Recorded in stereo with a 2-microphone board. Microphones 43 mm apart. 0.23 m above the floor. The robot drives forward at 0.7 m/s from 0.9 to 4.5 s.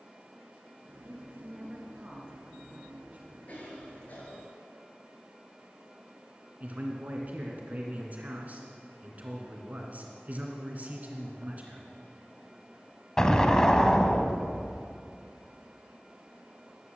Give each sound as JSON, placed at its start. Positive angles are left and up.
{"t": 1.0, "sound": "a woman speaking", "side_deg": -25, "distance_m": 3.0}
{"t": 3.5, "sound": "a cough", "side_deg": 35, "distance_m": 5.0}
{"t": 6.6, "sound": "a man speaking", "side_deg": -40, "distance_m": 2.5}
{"t": 13.2, "sound": "an explosion", "side_deg": 20, "distance_m": 0.9}